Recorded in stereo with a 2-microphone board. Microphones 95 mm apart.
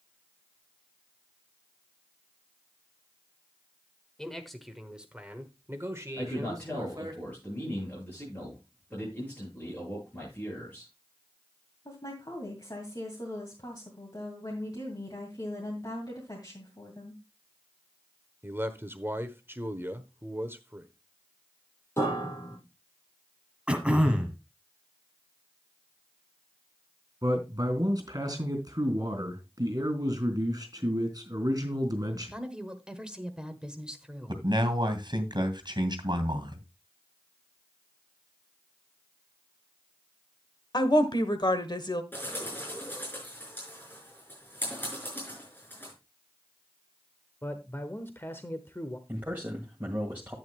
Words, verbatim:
In executing this plan, negotiations... I could not tell, referred... of course, the meaning of the signal, but it instantly awoke my fears. Of my colleagues, I see as little as possible, though when we do meet, I feel an unbounded affection for them. He left his wife, Julia, who was free. But by once passing it through water, the air was reduced to its original dimension. None of you will ever see a bad business through. But now I think I've changed my mind. I won't be regarded as ill. But by once passing it through water... In person, Monroe was tall.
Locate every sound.
4.2 s a man speaking: 5° left (ahead or behind), 1.4 m; by 7.2 s 45° right (ahead or behind), 1.8 m
6.2 s a man speaking: 20° left (ahead or behind), 8.5 m
11.8 s a woman speaking: 45° left (ahead or behind), 2.5 m
18.4 s a man speaking: 25° right (ahead or behind), 1.1 m
22.0 s a piano: 30° left (ahead or behind), 8 m
23.7 s throat clearing: 10° right (ahead or behind), 1.3 m
27.2 s a man speaking: 40° right (ahead or behind), 3 m
32.3 s a woman speaking: 10° right (ahead or behind), 1.2 m
34.3 s a man speaking: 50° right (ahead or behind), 2.5 m
40.7 s a woman speaking: 50° left (ahead or behind), 1.2 m
42.1 s a bird: 20° left (ahead or behind), 5.5 m
47.4 s a man speaking: 25° left (ahead or behind), 0.9 m
49.1 s a man speaking: 15° right (ahead or behind), 1.8 m